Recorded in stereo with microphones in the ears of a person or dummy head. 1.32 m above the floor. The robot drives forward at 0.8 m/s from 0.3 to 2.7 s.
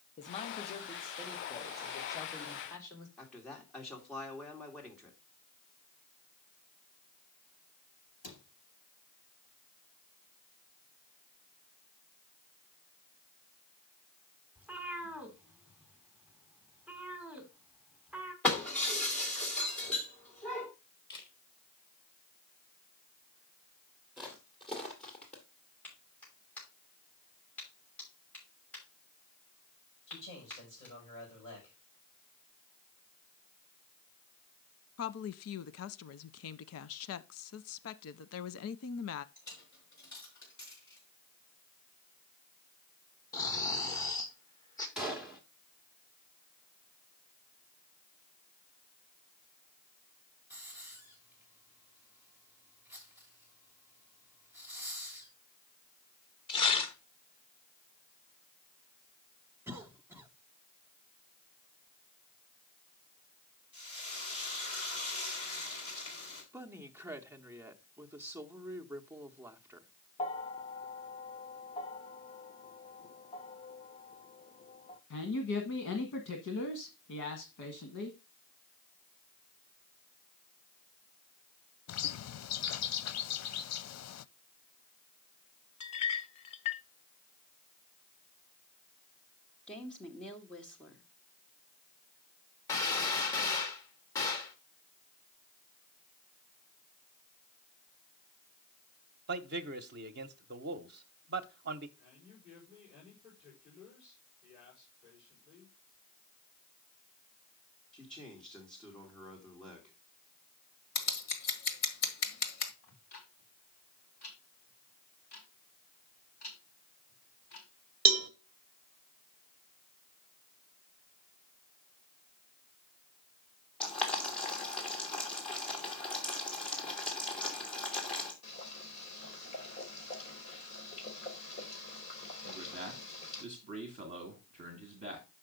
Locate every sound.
0.2 s a man speaking: 35° left (ahead or behind), 1.4 m; by 3.1 s 15° left (ahead or behind), 3 m
3.2 s a man speaking: 5° left (ahead or behind), 2.5 m
8.2 s a cupboard door: 70° left (ahead or behind), 3 m
14.6 s a cat meowing: 5° right (ahead or behind), 1.8 m
18.4 s breaking glass: 10° left (ahead or behind), 3 m
21.1 s a camera shutter: 25° left (ahead or behind), 3.5 m
24.2 s footsteps: 5° right (ahead or behind), 1.8 m; by 25.4 s 5° left (ahead or behind), 2.5 m
25.8 s a clap: 10° left (ahead or behind), 6 m
30.1 s a man speaking: 30° left (ahead or behind), 6 m
35.0 s a woman speaking: 65° left (ahead or behind), 0.6 m
39.4 s a dropped coin: 25° left (ahead or behind), 5.5 m
43.3 s snoring: 20° left (ahead or behind), 1.9 m
45.0 s a gunshot: 5° right (ahead or behind), 1.2 m
50.5 s a hiss: 10° right (ahead or behind), 3 m
56.5 s tearing paper: 30° left (ahead or behind), 1.1 m
59.7 s a cough: 10° right (ahead or behind), 0.9 m
63.7 s frying: 35° left (ahead or behind), 5.5 m
66.5 s a woman speaking: 15° right (ahead or behind), 1.0 m
70.2 s a bell: 30° left (ahead or behind), 0.9 m
75.1 s a man speaking: 70° left (ahead or behind), 1.6 m
81.9 s a bird: 85° left, 0.5 m
85.8 s a clink: 35° left (ahead or behind), 0.6 m
89.7 s a woman speaking: 5° left (ahead or behind), 1.6 m
92.7 s a gunshot: 20° left (ahead or behind), 1.5 m
99.3 s a man speaking: 50° right (ahead or behind), 0.9 m
102.0 s a man speaking: 5° right (ahead or behind), 4 m
107.9 s a man speaking: 5° left (ahead or behind), 2.5 m
111.0 s scissors: 50° left (ahead or behind), 1.4 m
112.8 s ticking: 50° left (ahead or behind), 4.5 m
118.0 s a cowbell: 45° right (ahead or behind), 1.0 m
123.8 s boiling: 5° left (ahead or behind), 2.5 m
128.4 s boiling: 35° left (ahead or behind), 3 m
132.4 s a man speaking: 35° right (ahead or behind), 1.8 m